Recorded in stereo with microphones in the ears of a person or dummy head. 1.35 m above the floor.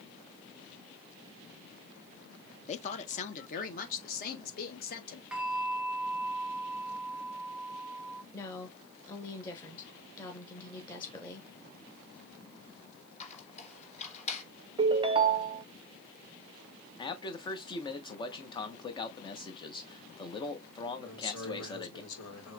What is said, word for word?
They thought it sounded very much the same as being sent to me. No, only indifferent, Dobbin continued desperately. After the first few minutes of watching Tom click out the messages, the little throng of castaways that had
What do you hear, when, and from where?
2.7 s a woman speaking: 35° left (ahead or behind), 0.6 m; by 5.2 s 50° left (ahead or behind), 2 m
5.3 s a bell: centre (ahead or behind), 2 m
8.3 s a woman speaking: 15° left (ahead or behind), 1.3 m
13.2 s a squeak: 40° left (ahead or behind), 3.5 m
14.8 s a ringtone: 25° right (ahead or behind), 0.6 m
17.0 s a man speaking: 25° left (ahead or behind), 0.9 m
21.0 s a man speaking: 80° left, 2.0 m